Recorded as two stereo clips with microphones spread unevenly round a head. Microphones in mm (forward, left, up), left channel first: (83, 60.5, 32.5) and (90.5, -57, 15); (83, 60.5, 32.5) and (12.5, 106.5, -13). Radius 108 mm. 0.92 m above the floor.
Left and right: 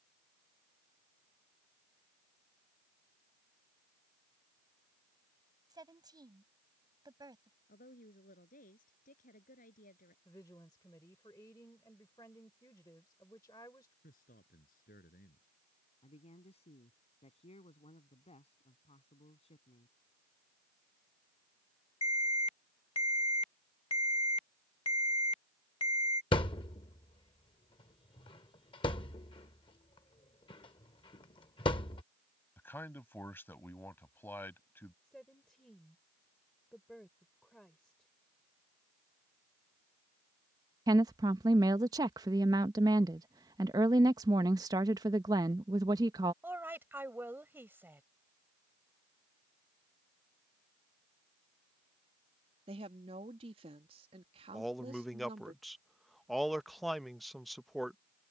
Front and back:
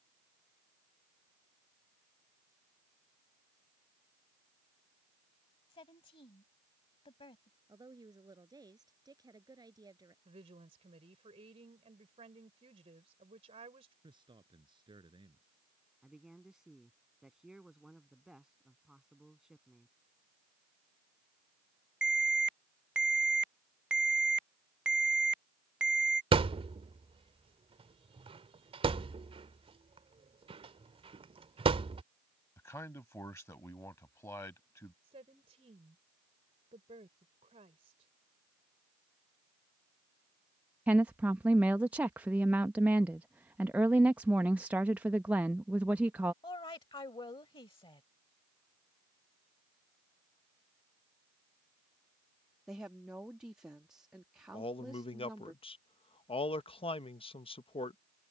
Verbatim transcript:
seventeen. The birth. Although he was a little dazed, Dick had a good idea of direction. The Vigilance Committee for aiding and befriending fugitives, of which I was... Chris stopped and stared at Amos. I began to see that here was one of the best of possible shipmates. A kind of force that we want applied to... seventeen. The birth of Christ. Kenneth promptly mailed a check for the amount demanded, and early next morning started for the Glen with what he called... All right, I will, he said. They have no defense and countless... All are moving numbers. Upwards. All are climbing some support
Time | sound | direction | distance
5.7 | a woman speaking | 30° right | ?
7.7 | a woman speaking | 105° left | ?
10.2 | a woman speaking | 165° left | ?
14.0 | a man speaking | 120° left | ?
16.0 | a man speaking | 60° left | ?
22.0 | an alarm | 125° left | ?
26.3 | a thud | 120° left | ?
32.6 | a man speaking | 20° left | ?
35.0 | a woman speaking | straight behind | ?
40.9 | a woman speaking | 145° right | ?
46.4 | a woman speaking | 15° right | ?
52.7 | a woman speaking | 135° right | ?
54.5 | a man speaking | straight ahead | ?